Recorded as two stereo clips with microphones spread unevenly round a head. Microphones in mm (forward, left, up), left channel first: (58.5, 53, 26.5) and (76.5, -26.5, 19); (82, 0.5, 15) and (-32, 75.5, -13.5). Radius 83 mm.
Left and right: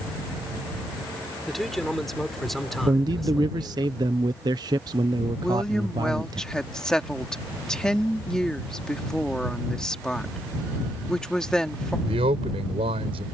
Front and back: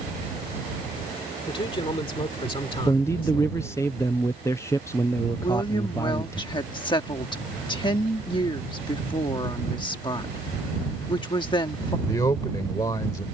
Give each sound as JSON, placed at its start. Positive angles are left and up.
{"t": 1.5, "sound": "a man speaking", "azimuth_deg": 15}
{"t": 2.9, "sound": "a man speaking", "azimuth_deg": -110}
{"t": 5.4, "sound": "a woman speaking", "azimuth_deg": 20}
{"t": 12.1, "sound": "a man speaking", "azimuth_deg": -105}